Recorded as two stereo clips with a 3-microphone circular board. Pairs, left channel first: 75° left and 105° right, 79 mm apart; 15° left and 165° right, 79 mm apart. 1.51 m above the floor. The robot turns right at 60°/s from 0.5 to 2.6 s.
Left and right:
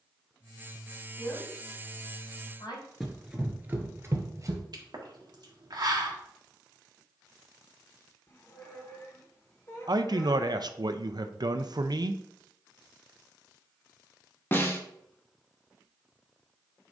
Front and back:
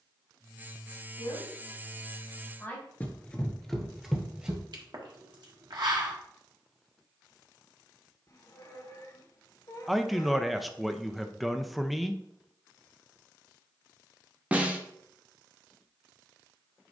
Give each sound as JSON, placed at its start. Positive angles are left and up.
{"t": 1.2, "sound": "a woman speaking", "azimuth_deg": 0, "distance_m": 4.0}
{"t": 3.0, "sound": "running footsteps", "azimuth_deg": -15, "distance_m": 1.5}
{"t": 4.7, "sound": "a pop", "azimuth_deg": -140, "distance_m": 1.6}
{"t": 8.3, "sound": "a squeak", "azimuth_deg": 30, "distance_m": 1.6}
{"t": 9.9, "sound": "a man speaking", "azimuth_deg": -75, "distance_m": 0.6}
{"t": 14.5, "sound": "a snare drum", "azimuth_deg": 125, "distance_m": 1.1}